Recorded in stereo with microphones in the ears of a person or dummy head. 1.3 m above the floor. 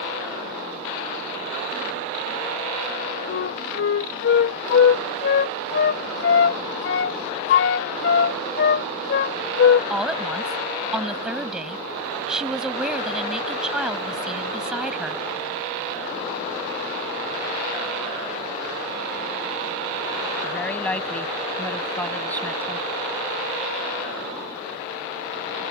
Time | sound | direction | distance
3.3 | a flute | 65° left (ahead or behind) | ?
9.9 | a woman speaking | centre (ahead or behind) | ?
20.4 | a woman speaking | 10° left (ahead or behind) | ?